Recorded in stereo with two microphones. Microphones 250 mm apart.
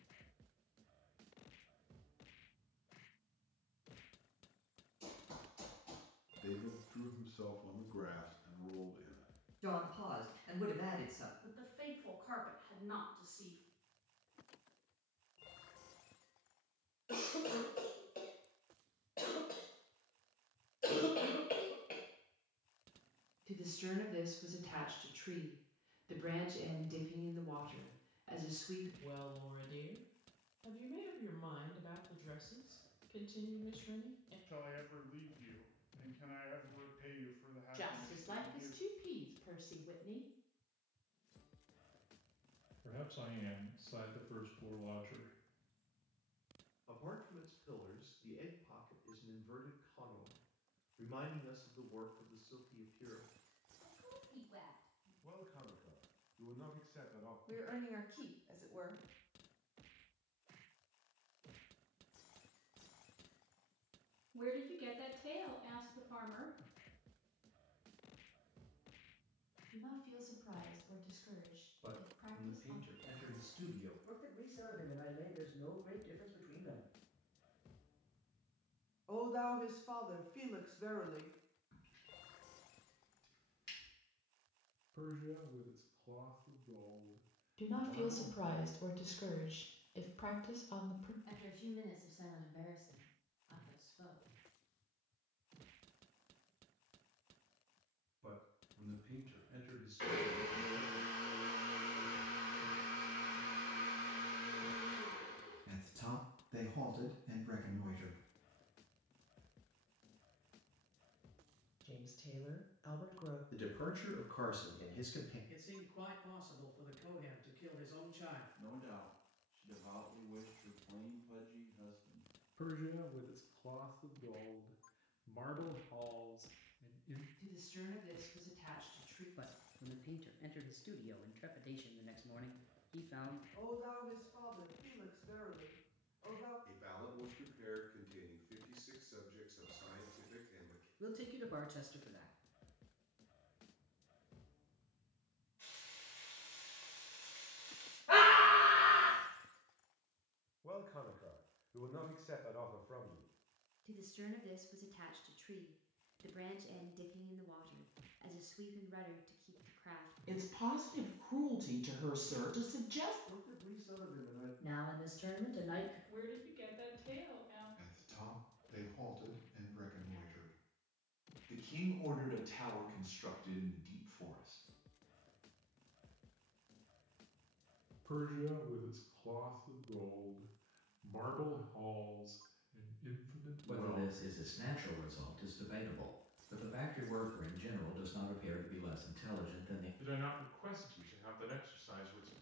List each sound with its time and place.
5.0 s running footsteps: 25° right (ahead or behind), 1.6 m; by 6.1 s 10° left (ahead or behind), 1.6 m
6.4 s a man speaking: 75° left (ahead or behind), 0.7 m
9.6 s a woman speaking: 75° right (ahead or behind), 1.6 m
11.4 s a woman speaking: 65° right (ahead or behind), 2 m
17.1 s a cough: 35° left (ahead or behind), 0.9 m
23.5 s a woman speaking: 75° right (ahead or behind), 1.5 m
29.0 s a woman speaking: 20° left (ahead or behind), 0.9 m
34.5 s a man speaking: 30° left (ahead or behind), 0.9 m
37.7 s a woman speaking: 30° left (ahead or behind), 0.8 m
42.8 s a man speaking: 35° left (ahead or behind), 1.0 m
46.9 s a man speaking: 75° left (ahead or behind), 1.8 m
53.8 s a woman speaking: 75° right (ahead or behind), 1.8 m
55.2 s a man speaking: centre (ahead or behind), 1.1 m
57.5 s a woman speaking: 10° right (ahead or behind), 0.7 m
64.3 s a woman speaking: 75° right (ahead or behind), 1.8 m
69.7 s a woman speaking: 70° left (ahead or behind), 1.4 m
71.8 s a man speaking: 25° right (ahead or behind), 1.3 m
74.0 s a man speaking: 45° left (ahead or behind), 1.3 m
79.1 s a woman speaking: 5° left (ahead or behind), 0.8 m
81.7 s a crack: 45° left (ahead or behind), 1.4 m
84.9 s a man speaking: 40° right (ahead or behind), 0.6 m
87.6 s a woman speaking: 25° left (ahead or behind), 0.7 m
91.2 s a woman speaking: 65° left (ahead or behind), 1.4 m
98.2 s a man speaking: 80° right, 1.5 m
100.0 s a blender: 50° left (ahead or behind), 2 m
105.7 s a man speaking: 65° right (ahead or behind), 0.8 m
111.8 s a woman speaking: 15° left (ahead or behind), 0.7 m
113.5 s a man speaking: 60° left (ahead or behind), 0.8 m
115.5 s a man speaking: 75° left (ahead or behind), 1.6 m
118.5 s a man speaking: 60° right (ahead or behind), 1.8 m
122.6 s a man speaking: 40° left (ahead or behind), 0.6 m
127.4 s a woman speaking: 55° left (ahead or behind), 2 m
129.4 s a man speaking: 45° left (ahead or behind), 0.5 m
133.5 s a woman speaking: 85° left, 1.7 m
136.7 s a man speaking: 40° right (ahead or behind), 1.1 m
141.0 s a man speaking: 55° right (ahead or behind), 0.6 m
145.6 s frying: 10° left (ahead or behind), 0.9 m
148.1 s a scream: 80° left, 0.6 m
150.6 s a man speaking: 10° left (ahead or behind), 0.6 m
153.8 s a woman speaking: 50° right (ahead or behind), 0.5 m
160.3 s a woman speaking: 45° right (ahead or behind), 1.0 m
163.3 s a man speaking: 75° left (ahead or behind), 1.3 m
164.6 s a man speaking: 80° left, 1.9 m
166.1 s a woman speaking: 35° right (ahead or behind), 1.5 m
167.8 s a man speaking: 80° left, 1.3 m
171.5 s a man speaking: 65° left (ahead or behind), 1.3 m
178.1 s a man speaking: 70° right (ahead or behind), 1.0 m
183.7 s a man speaking: 65° right (ahead or behind), 1.9 m
190.0 s a man speaking: 70° right (ahead or behind), 1.5 m